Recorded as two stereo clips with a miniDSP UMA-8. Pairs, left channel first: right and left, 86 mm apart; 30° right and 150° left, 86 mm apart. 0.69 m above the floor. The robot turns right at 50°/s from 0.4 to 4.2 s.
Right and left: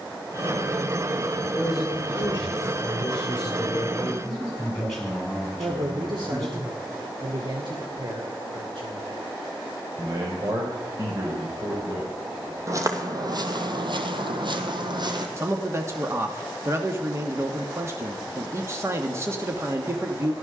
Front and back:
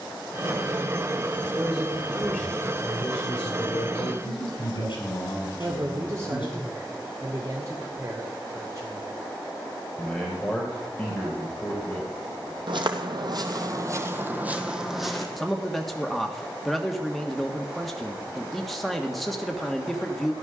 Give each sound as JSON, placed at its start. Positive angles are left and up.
{"t": 1.6, "sound": "a man speaking", "azimuth_deg": -145, "distance_m": 2.5}
{"t": 4.2, "sound": "a man speaking", "azimuth_deg": -5, "distance_m": 7.0}
{"t": 5.6, "sound": "a man speaking", "azimuth_deg": 100, "distance_m": 2.0}
{"t": 10.0, "sound": "a man speaking", "azimuth_deg": 50, "distance_m": 3.0}
{"t": 12.7, "sound": "footsteps", "azimuth_deg": 140, "distance_m": 1.9}
{"t": 15.4, "sound": "a man speaking", "azimuth_deg": 60, "distance_m": 1.4}